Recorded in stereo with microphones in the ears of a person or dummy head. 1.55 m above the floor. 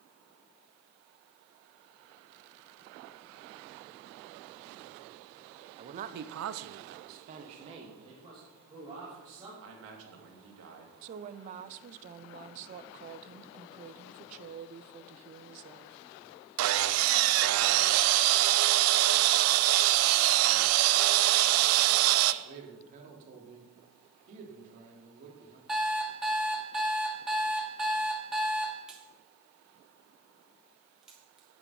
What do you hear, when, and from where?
5.8 s a man speaking: 25° right (ahead or behind), 0.8 m
9.6 s a man speaking: 75° right (ahead or behind), 2.5 m
11.0 s a woman speaking: 45° right (ahead or behind), 0.8 m
16.6 s sawing: 80° right, 0.6 m
22.4 s a man speaking: 50° right (ahead or behind), 2.5 m
25.7 s an alarm clock: 5° right (ahead or behind), 1.7 m
28.9 s a crack: 5° left (ahead or behind), 1.7 m